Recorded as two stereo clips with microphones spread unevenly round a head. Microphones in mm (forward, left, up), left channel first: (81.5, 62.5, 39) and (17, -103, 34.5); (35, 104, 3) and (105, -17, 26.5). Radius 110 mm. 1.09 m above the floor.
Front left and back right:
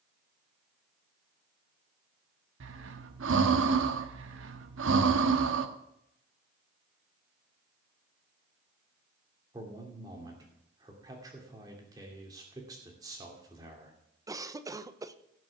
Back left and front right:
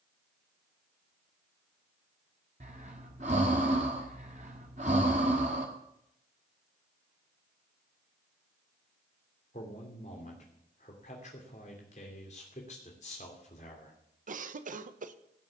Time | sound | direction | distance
2.6 | breathing | 115° right | 1.2 m
9.5 | a man speaking | 175° left | 2.5 m
14.3 | a cough | 45° right | 1.1 m